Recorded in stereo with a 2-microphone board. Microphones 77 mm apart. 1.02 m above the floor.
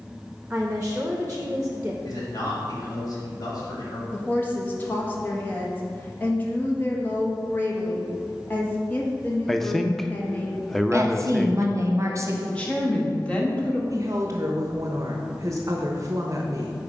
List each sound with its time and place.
0.5 s a woman speaking: 15° right (ahead or behind), 0.8 m
2.0 s a man speaking: 55° left (ahead or behind), 2.5 m
4.1 s a woman speaking: 25° left (ahead or behind), 1.3 m
9.5 s a man speaking: 5° left (ahead or behind), 0.7 m
10.9 s a woman speaking: 40° right (ahead or behind), 0.9 m
12.5 s a woman speaking: 15° left (ahead or behind), 1.6 m
13.9 s a woman speaking: 45° right (ahead or behind), 0.8 m